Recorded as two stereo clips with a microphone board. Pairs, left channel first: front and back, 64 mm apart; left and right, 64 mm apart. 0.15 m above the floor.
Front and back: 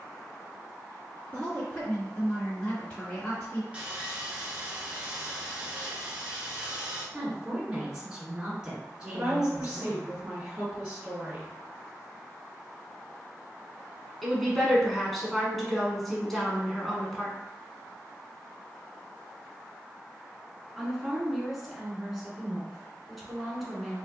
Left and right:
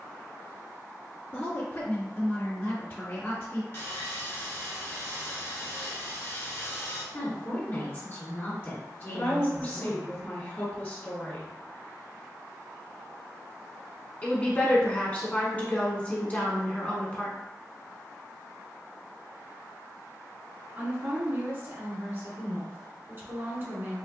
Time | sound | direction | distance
1.3 | a woman speaking | 55° left | 2.0 m
3.7 | sawing | 120° left | 1.0 m
7.1 | a woman speaking | 115° left | 1.7 m
9.1 | a woman speaking | 120° left | 1.4 m
14.2 | a woman speaking | 90° left | 1.2 m
20.8 | a woman speaking | 90° right | 1.2 m